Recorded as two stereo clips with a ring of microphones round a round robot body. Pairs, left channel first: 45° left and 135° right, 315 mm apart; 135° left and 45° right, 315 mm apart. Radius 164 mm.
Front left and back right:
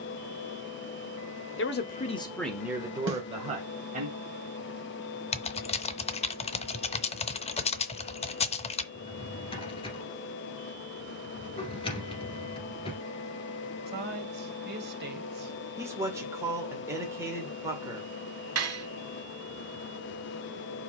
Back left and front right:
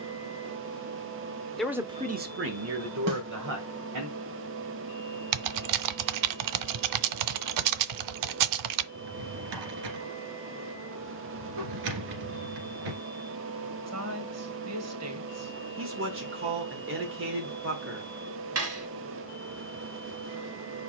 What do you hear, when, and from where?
1.6 s a man speaking: 45° left, 1.2 m; by 4.1 s 70° right, 2.5 m
3.1 s a snare drum: 85° right, 1.8 m
5.3 s typing on a keyboard: 25° right, 0.6 m
8.9 s a drawer: 30° right, 1.9 m
13.9 s a woman speaking: 80° right, 2 m
15.8 s a man speaking: 60° right, 1.7 m
18.6 s cutlery clinking: 90° right, 1.7 m